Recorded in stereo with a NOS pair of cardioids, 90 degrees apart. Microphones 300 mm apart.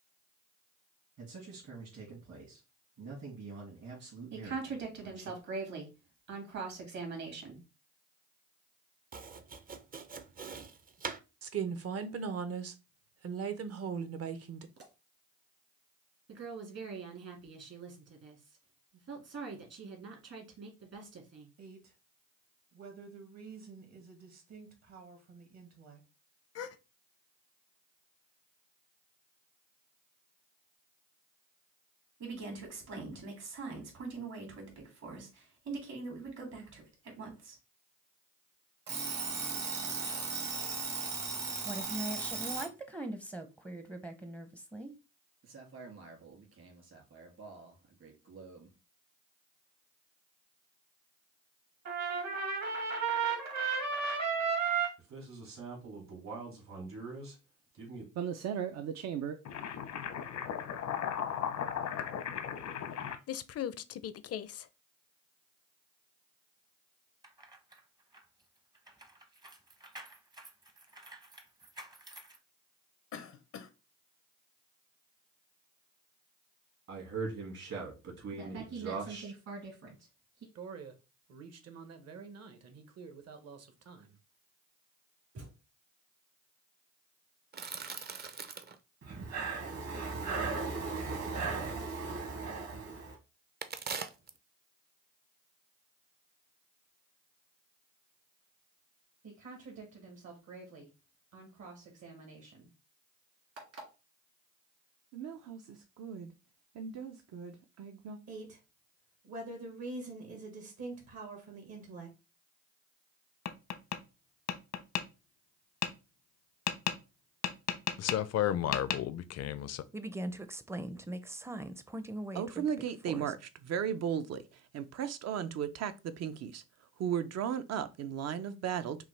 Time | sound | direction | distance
1.2 | a man speaking | 60° right | 2.5 m
4.3 | a woman speaking | 65° right | 2.5 m
9.1 | chopping | 30° right | 0.6 m
11.4 | a woman speaking | 50° right | 0.9 m
14.8 | a pop | 50° right | 1.8 m
16.3 | a woman speaking | 55° right | 2 m
21.6 | a woman speaking | 60° right | 1.9 m
26.6 | a gasp | 60° left | 0.6 m
32.2 | a woman speaking | 65° right | 2.5 m
38.9 | an alarm clock | 70° right | 3 m
41.6 | a woman speaking | 10° right | 0.6 m
45.4 | a man speaking | 55° right | 2.5 m
51.9 | a trumpet | 60° right | 1.9 m
55.0 | a man speaking | 65° right | 3 m
58.1 | a man speaking | 60° right | 0.5 m
59.5 | boiling | 65° left | 0.7 m
63.3 | a woman speaking | 55° left | 0.5 m
67.2 | keys jangling | 15° right | 0.7 m
73.1 | a cough | 65° left | 0.6 m
76.9 | a man speaking | 60° right | 2 m
78.3 | a woman speaking | 55° right | 2 m
80.5 | a man speaking | 55° right | 1.1 m
85.3 | a thud | 55° right | 2.5 m
87.5 | crushing | 30° right | 0.6 m
89.0 | breathing | 60° right | 2 m
93.6 | a crack | 35° right | 0.6 m
99.2 | a woman speaking | 60° right | 1.5 m
103.6 | an alarm clock | 55° right | 2.5 m
105.1 | a woman speaking | 60° right | 0.7 m
108.3 | a woman speaking | 65° right | 1.8 m
113.5 | tapping | 65° left | 0.7 m
118.0 | a man speaking | 60° left | 0.5 m
119.9 | a woman speaking | 10° right | 0.5 m
122.3 | a woman speaking | 55° right | 0.6 m